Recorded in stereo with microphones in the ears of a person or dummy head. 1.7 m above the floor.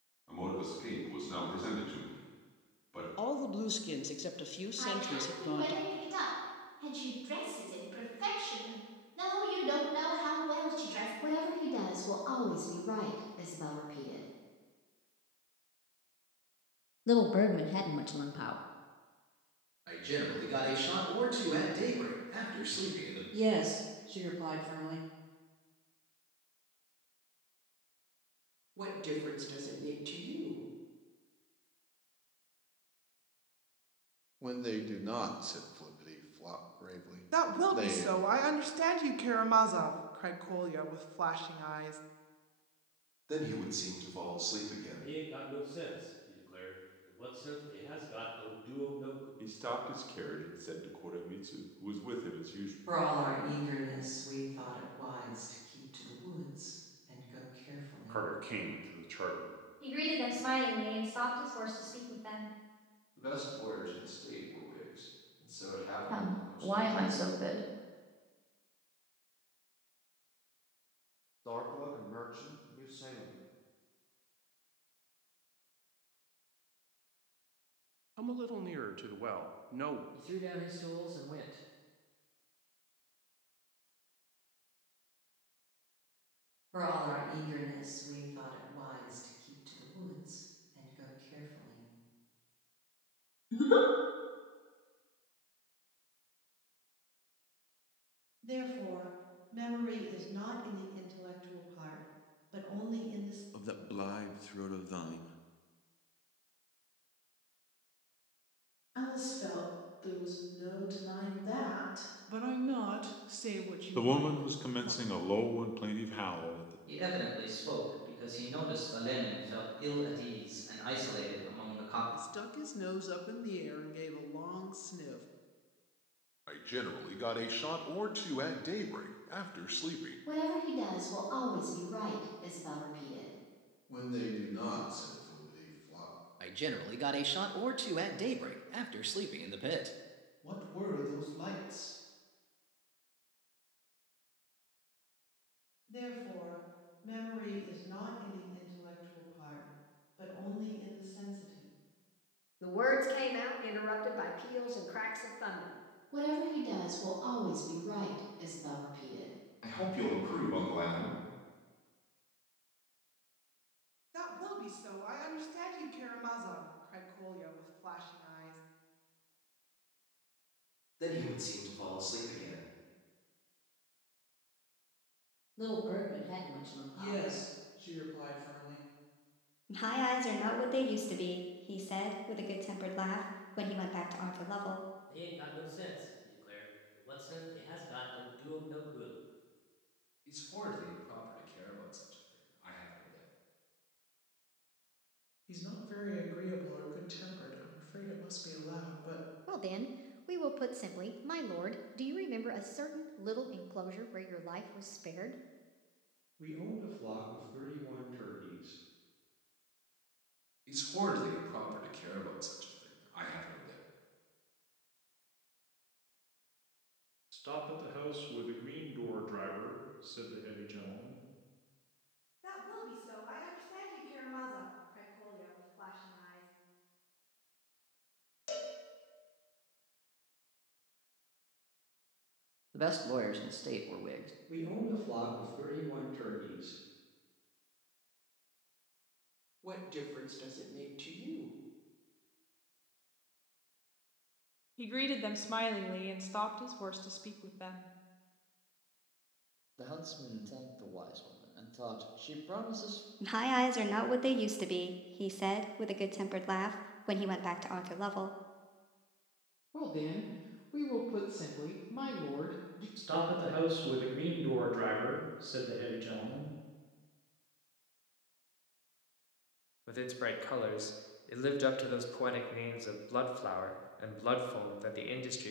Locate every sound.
0.3 s a man speaking: 10° left (ahead or behind), 3 m
3.2 s a woman speaking: 40° left (ahead or behind), 0.7 m
4.8 s a woman speaking: 75° right (ahead or behind), 3 m
11.2 s a woman speaking: 70° left (ahead or behind), 0.9 m
17.1 s a woman speaking: 65° left (ahead or behind), 0.5 m
19.9 s a man speaking: 50° right (ahead or behind), 3 m
23.3 s a woman speaking: 35° right (ahead or behind), 0.9 m
28.8 s a woman speaking: 80° right, 2.5 m
34.4 s a man speaking: 5° right (ahead or behind), 0.9 m
37.3 s a woman speaking: 80° right, 0.6 m
43.3 s a man speaking: 20° right (ahead or behind), 1.9 m
45.0 s a man speaking: 15° left (ahead or behind), 1.9 m
49.4 s a man speaking: 15° right (ahead or behind), 1.2 m
52.9 s a woman speaking: 30° right (ahead or behind), 3 m
58.1 s a man speaking: 55° right (ahead or behind), 1.2 m
59.8 s a woman speaking: 5° right (ahead or behind), 3 m
63.2 s a man speaking: 70° left (ahead or behind), 3.5 m
66.1 s a woman speaking: 5° right (ahead or behind), 1.2 m
71.5 s a man speaking: 25° left (ahead or behind), 1.1 m
78.2 s a woman speaking: 55° right (ahead or behind), 0.5 m
80.1 s a man speaking: 55° right (ahead or behind), 0.7 m
86.7 s a woman speaking: 80° right, 4 m
93.5 s a giggle: 55° left (ahead or behind), 1.5 m
98.4 s a woman speaking: 60° right (ahead or behind), 2.0 m
103.5 s a man speaking: 80° left, 0.5 m
109.0 s a woman speaking: 65° left (ahead or behind), 3.5 m
112.3 s a woman speaking: 40° right (ahead or behind), 0.9 m
114.0 s a man speaking: 10° left (ahead or behind), 0.6 m
116.9 s a man speaking: 70° right (ahead or behind), 1.7 m
122.1 s a woman speaking: 75° left (ahead or behind), 0.8 m
126.5 s a man speaking: 10° left (ahead or behind), 0.7 m
130.3 s a woman speaking: 25° left (ahead or behind), 2.5 m
133.9 s a man speaking: 75° left (ahead or behind), 3 m
136.4 s a man speaking: 45° right (ahead or behind), 0.6 m
140.4 s a man speaking: 40° left (ahead or behind), 3 m
145.9 s a woman speaking: 45° left (ahead or behind), 4 m
152.6 s a woman speaking: 70° left (ahead or behind), 1.3 m
156.1 s a woman speaking: 65° right (ahead or behind), 3 m
159.6 s a man speaking: 55° left (ahead or behind), 2.5 m
164.1 s a woman speaking: 65° right (ahead or behind), 1.5 m
171.0 s a man speaking: 70° left (ahead or behind), 4 m
175.6 s a woman speaking: 35° left (ahead or behind), 2.5 m
176.9 s a woman speaking: 55° left (ahead or behind), 2 m
179.7 s a woman speaking: 40° left (ahead or behind), 1.0 m
185.1 s a man speaking: 75° left (ahead or behind), 1.8 m
190.3 s a man speaking: 60° left (ahead or behind), 3 m
195.5 s a woman speaking: 80° left, 2 m
199.5 s a woman speaking: 40° right (ahead or behind), 0.6 m
206.4 s a man speaking: 40° right (ahead or behind), 1.6 m
210.7 s a man speaking: 60° right (ahead or behind), 2.0 m
217.3 s a man speaking: 70° right (ahead or behind), 1.7 m
222.4 s a woman speaking: 60° left (ahead or behind), 2.0 m
228.5 s a cowbell: 70° left (ahead or behind), 1.6 m
232.7 s a man speaking: 35° right (ahead or behind), 0.6 m
234.5 s a man speaking: 50° right (ahead or behind), 3.5 m
239.6 s a woman speaking: 10° right (ahead or behind), 2 m
244.8 s a woman speaking: 10° left (ahead or behind), 0.7 m
249.8 s a man speaking: 20° right (ahead or behind), 1.0 m
253.2 s a woman speaking: 5° right (ahead or behind), 0.6 m
259.7 s a woman speaking: 35° left (ahead or behind), 1.0 m
263.0 s a man speaking: 65° right (ahead or behind), 1.9 m
269.9 s a man speaking: 80° left, 0.8 m